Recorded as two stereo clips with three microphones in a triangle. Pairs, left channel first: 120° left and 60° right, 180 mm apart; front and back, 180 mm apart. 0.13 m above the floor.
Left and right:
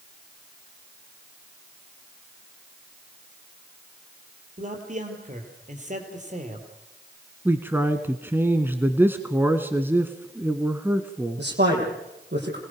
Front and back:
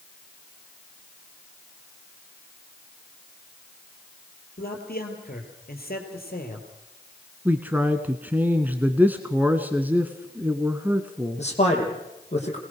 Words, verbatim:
Pull up the anchor and set the sail. We tried to change the discourse as if it were hurtful. The spider with the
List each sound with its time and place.
4.6 s a man speaking: 20° right, 3.5 m
7.5 s a man speaking: 115° right, 1.2 m
11.4 s a man speaking: 50° right, 5 m